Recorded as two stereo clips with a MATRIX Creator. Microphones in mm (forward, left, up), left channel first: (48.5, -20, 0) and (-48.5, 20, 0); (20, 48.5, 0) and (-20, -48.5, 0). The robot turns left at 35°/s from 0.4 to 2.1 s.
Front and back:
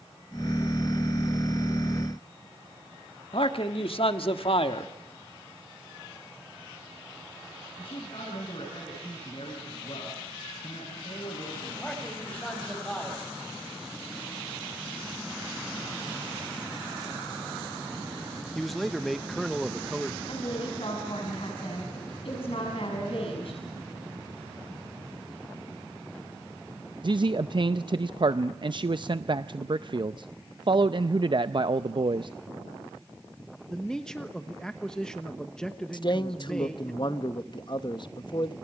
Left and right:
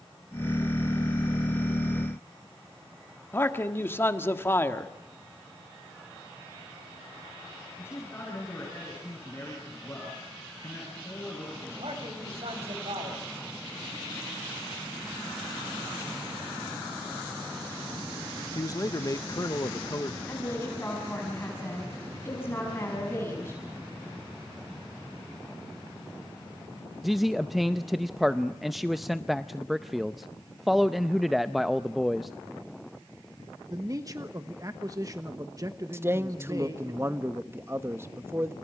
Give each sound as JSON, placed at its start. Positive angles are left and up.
{"t": 3.3, "sound": "a man speaking", "azimuth_deg": 0, "distance_m": 1.6}
{"t": 7.8, "sound": "a man speaking", "azimuth_deg": 0, "distance_m": 10.0}
{"t": 11.8, "sound": "a man speaking", "azimuth_deg": -100, "distance_m": 5.5}
{"t": 18.6, "sound": "a man speaking", "azimuth_deg": 65, "distance_m": 1.0}
{"t": 20.2, "sound": "a woman speaking", "azimuth_deg": 0, "distance_m": 6.5}
{"t": 27.0, "sound": "a man speaking", "azimuth_deg": 160, "distance_m": 0.6}
{"t": 33.7, "sound": "a man speaking", "azimuth_deg": -100, "distance_m": 1.1}
{"t": 35.9, "sound": "a man speaking", "azimuth_deg": -50, "distance_m": 1.0}